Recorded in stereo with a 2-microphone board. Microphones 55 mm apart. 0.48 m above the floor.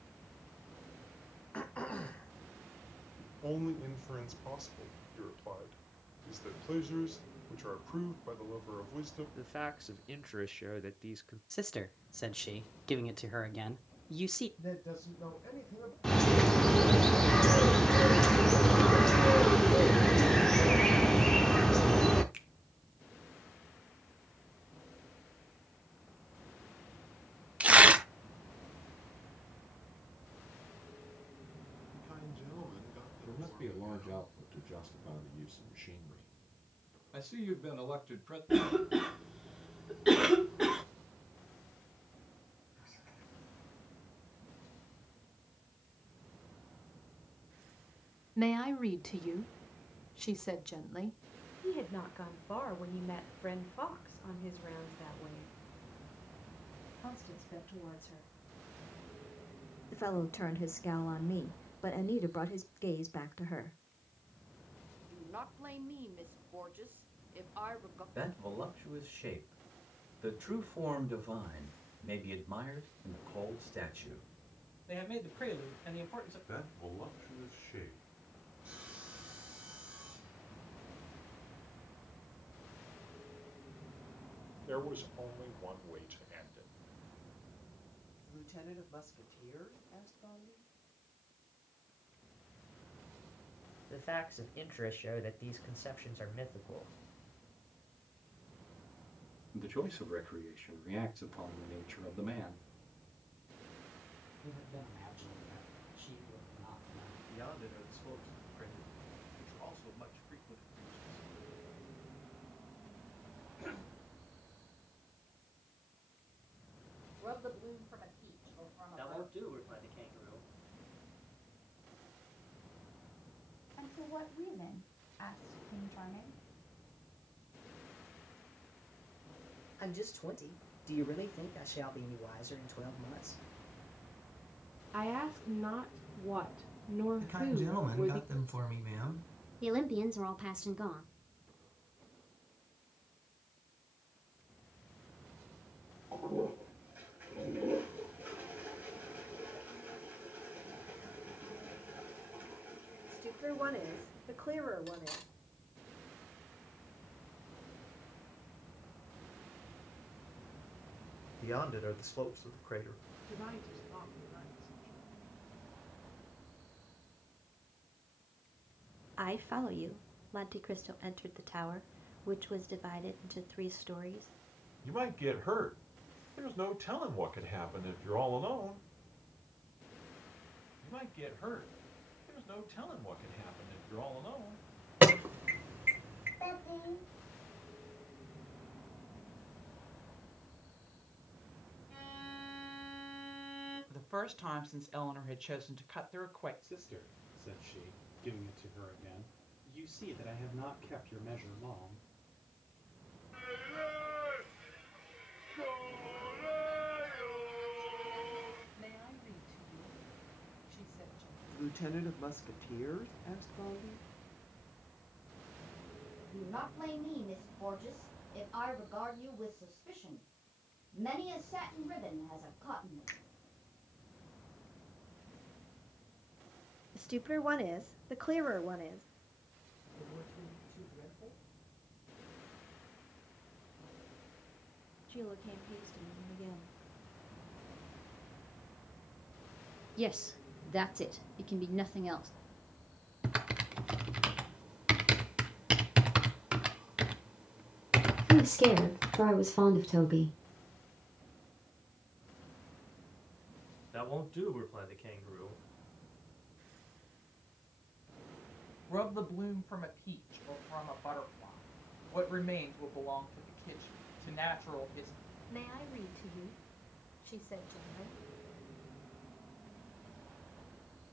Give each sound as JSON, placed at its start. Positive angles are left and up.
{"t": 1.5, "sound": "throat clearing", "side_deg": 25, "distance_m": 1.1}
{"t": 3.2, "sound": "a man speaking", "side_deg": -10, "distance_m": 2.5}
{"t": 9.3, "sound": "a man speaking", "side_deg": -10, "distance_m": 0.7}
{"t": 11.5, "sound": "a man speaking", "side_deg": 5, "distance_m": 0.8}
{"t": 14.6, "sound": "a man speaking", "side_deg": 60, "distance_m": 2.0}
{"t": 16.0, "sound": "a bird", "side_deg": 10, "distance_m": 1.0}
{"t": 22.3, "sound": "a finger snap", "side_deg": -15, "distance_m": 1.1}
{"t": 27.6, "sound": "tearing paper", "side_deg": -25, "distance_m": 0.5}
{"t": 31.9, "sound": "a man speaking", "side_deg": -20, "distance_m": 3.5}
{"t": 33.2, "sound": "a man speaking", "side_deg": -15, "distance_m": 7.5}
{"t": 37.1, "sound": "a man speaking", "side_deg": -5, "distance_m": 3.5}
{"t": 38.5, "sound": "a cough", "side_deg": -10, "distance_m": 0.7}
{"t": 42.8, "sound": "whispering", "side_deg": -5, "distance_m": 7.0}
{"t": 48.4, "sound": "a woman speaking", "side_deg": 10, "distance_m": 1.0}
{"t": 51.6, "sound": "a woman speaking", "side_deg": 35, "distance_m": 1.9}
{"t": 57.0, "sound": "a woman speaking", "side_deg": 40, "distance_m": 3.0}
{"t": 59.9, "sound": "a woman speaking", "side_deg": 50, "distance_m": 1.0}
{"t": 65.1, "sound": "a woman speaking", "side_deg": -35, "distance_m": 1.0}
{"t": 68.2, "sound": "a man speaking", "side_deg": -25, "distance_m": 2.5}
{"t": 74.9, "sound": "a man speaking", "side_deg": 30, "distance_m": 2.5}
{"t": 76.5, "sound": "a man speaking", "side_deg": 50, "distance_m": 3.0}
{"t": 78.6, "sound": "sawing", "side_deg": -20, "distance_m": 4.0}
{"t": 84.7, "sound": "a man speaking", "side_deg": -35, "distance_m": 2.0}
{"t": 88.2, "sound": "a woman speaking", "side_deg": 55, "distance_m": 3.0}
{"t": 93.9, "sound": "a man speaking", "side_deg": 40, "distance_m": 1.7}
{"t": 99.5, "sound": "a man speaking", "side_deg": 0, "distance_m": 4.5}
{"t": 104.4, "sound": "a man speaking", "side_deg": -20, "distance_m": 3.5}
{"t": 107.3, "sound": "a man speaking", "side_deg": 30, "distance_m": 4.0}
{"t": 113.6, "sound": "a cough", "side_deg": 0, "distance_m": 3.5}
{"t": 117.2, "sound": "a woman speaking", "side_deg": -35, "distance_m": 2.5}
{"t": 119.0, "sound": "a man speaking", "side_deg": -15, "distance_m": 3.5}
{"t": 123.8, "sound": "a woman speaking", "side_deg": 65, "distance_m": 3.0}
{"t": 129.8, "sound": "a man speaking", "side_deg": 50, "distance_m": 2.0}
{"t": 134.9, "sound": "a woman speaking", "side_deg": -20, "distance_m": 1.1}
{"t": 137.2, "sound": "a man speaking", "side_deg": -40, "distance_m": 2.5}
{"t": 139.6, "sound": "a woman speaking", "side_deg": -20, "distance_m": 1.1}
{"t": 146.1, "sound": "a toilet flushing", "side_deg": -30, "distance_m": 3.0}
{"t": 153.1, "sound": "a woman speaking", "side_deg": -40, "distance_m": 2.0}
{"t": 154.9, "sound": "cutlery clinking", "side_deg": 15, "distance_m": 1.8}
{"t": 161.4, "sound": "a man speaking", "side_deg": 55, "distance_m": 1.8}
{"t": 163.3, "sound": "a woman speaking", "side_deg": 0, "distance_m": 4.5}
{"t": 169.2, "sound": "a woman speaking", "side_deg": -45, "distance_m": 1.0}
{"t": 174.8, "sound": "a man speaking", "side_deg": -50, "distance_m": 2.0}
{"t": 180.8, "sound": "a man speaking", "side_deg": 25, "distance_m": 2.5}
{"t": 185.0, "sound": "an alarm", "side_deg": -35, "distance_m": 1.4}
{"t": 186.4, "sound": "a child speaking", "side_deg": 45, "distance_m": 3.0}
{"t": 191.9, "sound": "a violin", "side_deg": 15, "distance_m": 8.0}
{"t": 193.9, "sound": "a woman speaking", "side_deg": -10, "distance_m": 1.7}
{"t": 196.6, "sound": "a man speaking", "side_deg": -10, "distance_m": 7.5}
{"t": 203.3, "sound": "singing", "side_deg": -10, "distance_m": 0.8}
{"t": 208.8, "sound": "a woman speaking", "side_deg": -5, "distance_m": 8.0}
{"t": 211.5, "sound": "a woman speaking", "side_deg": 40, "distance_m": 1.0}
{"t": 216.3, "sound": "a woman speaking", "side_deg": 0, "distance_m": 3.5}
{"t": 223.1, "sound": "a finger snap", "side_deg": 65, "distance_m": 1.9}
{"t": 226.9, "sound": "a woman speaking", "side_deg": -15, "distance_m": 0.9}
{"t": 230.0, "sound": "a man speaking", "side_deg": 35, "distance_m": 4.5}
{"t": 235.1, "sound": "a woman speaking", "side_deg": 30, "distance_m": 1.4}
{"t": 240.0, "sound": "a woman speaking", "side_deg": -20, "distance_m": 0.9}
{"t": 243.2, "sound": "typing on a keyboard", "side_deg": -20, "distance_m": 0.8}
{"t": 248.3, "sound": "a woman speaking", "side_deg": -15, "distance_m": 1.9}
{"t": 253.9, "sound": "a man speaking", "side_deg": 10, "distance_m": 3.5}
{"t": 258.9, "sound": "a woman speaking", "side_deg": 50, "distance_m": 2.5}
{"t": 265.5, "sound": "a woman speaking", "side_deg": 35, "distance_m": 2.0}